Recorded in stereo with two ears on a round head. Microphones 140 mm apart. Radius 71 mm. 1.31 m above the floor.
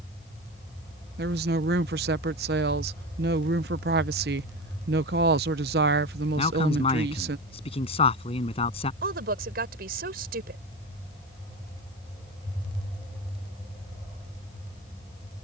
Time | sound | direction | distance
1.2 | a woman speaking | 70° right (ahead or behind) | ?
6.4 | a man speaking | 40° left (ahead or behind) | ?
9.0 | a woman speaking | 70° right (ahead or behind) | ?